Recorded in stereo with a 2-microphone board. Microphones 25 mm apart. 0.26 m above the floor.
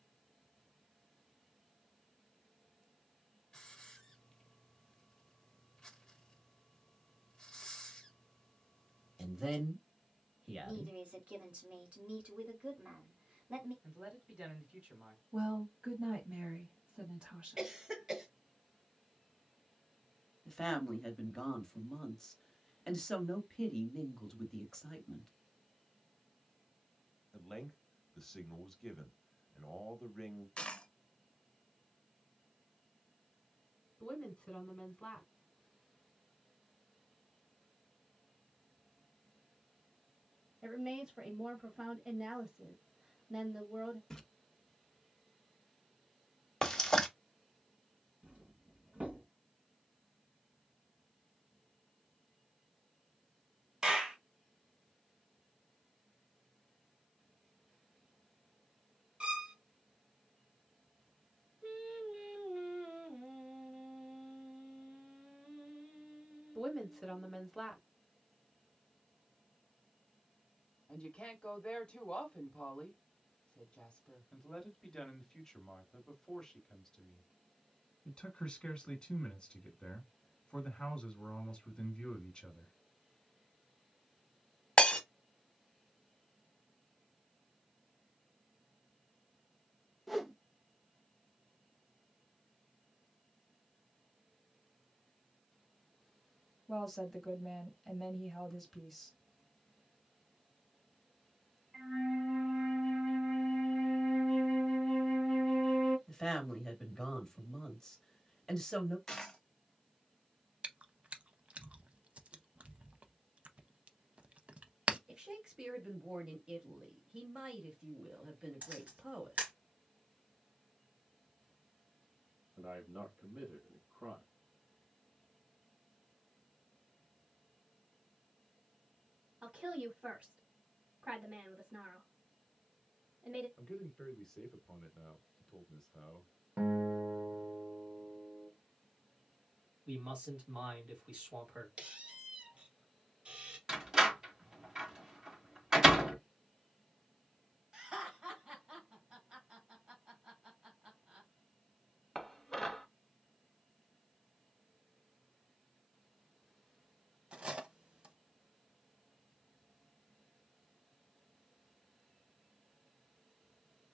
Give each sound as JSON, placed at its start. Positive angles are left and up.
{"t": 3.5, "sound": "a hiss", "side_deg": 25, "distance_m": 1.1}
{"t": 9.2, "sound": "a man speaking", "side_deg": -15, "distance_m": 1.2}
{"t": 10.6, "sound": "a woman speaking", "side_deg": -60, "distance_m": 2.5}
{"t": 13.8, "sound": "a man speaking", "side_deg": -50, "distance_m": 1.7}
{"t": 15.3, "sound": "a woman speaking", "side_deg": -45, "distance_m": 1.8}
{"t": 17.6, "sound": "a cough", "side_deg": -15, "distance_m": 0.9}
{"t": 20.4, "sound": "a woman speaking", "side_deg": 15, "distance_m": 1.0}
{"t": 27.3, "sound": "a man speaking", "side_deg": 15, "distance_m": 1.1}
{"t": 30.6, "sound": "a dropped coin", "side_deg": 50, "distance_m": 0.7}
{"t": 34.0, "sound": "a woman speaking", "side_deg": 35, "distance_m": 1.5}
{"t": 40.6, "sound": "a woman speaking", "side_deg": -20, "distance_m": 1.0}
{"t": 44.1, "sound": "a splash", "side_deg": 20, "distance_m": 0.8}
{"t": 46.6, "sound": "frying", "side_deg": 20, "distance_m": 1.0}
{"t": 48.2, "sound": "a doorbell", "side_deg": -50, "distance_m": 2.5}
{"t": 53.8, "sound": "a clap", "side_deg": -35, "distance_m": 2.0}
{"t": 59.2, "sound": "a violin", "side_deg": -45, "distance_m": 0.9}
{"t": 61.6, "sound": "singing", "side_deg": -35, "distance_m": 2.5}
{"t": 66.5, "sound": "a woman speaking", "side_deg": 5, "distance_m": 1.1}
{"t": 70.9, "sound": "a woman speaking", "side_deg": 40, "distance_m": 1.1}
{"t": 74.3, "sound": "a man speaking", "side_deg": 20, "distance_m": 1.0}
{"t": 78.0, "sound": "a man speaking", "side_deg": 30, "distance_m": 1.3}
{"t": 84.8, "sound": "breaking glass", "side_deg": 40, "distance_m": 1.0}
{"t": 90.1, "sound": "a whoosh", "side_deg": -5, "distance_m": 0.5}
{"t": 96.7, "sound": "a woman speaking", "side_deg": 10, "distance_m": 1.5}
{"t": 101.7, "sound": "a flute", "side_deg": -35, "distance_m": 1.9}
{"t": 106.1, "sound": "a woman speaking", "side_deg": 20, "distance_m": 1.4}
{"t": 109.1, "sound": "a dropped coin", "side_deg": 10, "distance_m": 1.0}
{"t": 110.6, "sound": "chewing", "side_deg": -50, "distance_m": 0.5}
{"t": 115.1, "sound": "a woman speaking", "side_deg": -30, "distance_m": 1.3}
{"t": 118.6, "sound": "a camera shutter", "side_deg": -70, "distance_m": 2.5}
{"t": 122.6, "sound": "a man speaking", "side_deg": -25, "distance_m": 2.0}
{"t": 129.4, "sound": "a woman speaking", "side_deg": -45, "distance_m": 1.7}
{"t": 133.6, "sound": "a man speaking", "side_deg": 20, "distance_m": 1.0}
{"t": 136.6, "sound": "a guitar", "side_deg": -70, "distance_m": 1.2}
{"t": 139.9, "sound": "a man speaking", "side_deg": -50, "distance_m": 2.0}
{"t": 141.8, "sound": "a squeak", "side_deg": -50, "distance_m": 1.0}
{"t": 143.7, "sound": "a door slam", "side_deg": -25, "distance_m": 1.3}
{"t": 147.7, "sound": "laughter", "side_deg": -30, "distance_m": 2.5}
{"t": 152.2, "sound": "dishes clattering", "side_deg": 10, "distance_m": 0.7}
{"t": 157.3, "sound": "cutlery clinking", "side_deg": -45, "distance_m": 0.7}